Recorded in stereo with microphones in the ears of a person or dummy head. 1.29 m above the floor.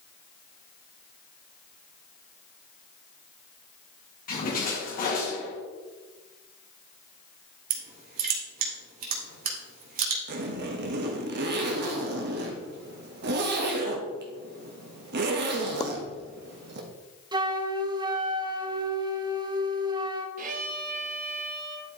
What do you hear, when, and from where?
4.3 s a splash: 45° left (ahead or behind), 2.5 m
7.7 s crushing: 55° right (ahead or behind), 2.5 m
10.3 s a zipper: 65° right (ahead or behind), 1.5 m
15.8 s a pop: 20° left (ahead or behind), 0.6 m
17.3 s a flute: 25° right (ahead or behind), 0.9 m
20.4 s a violin: 45° right (ahead or behind), 1.1 m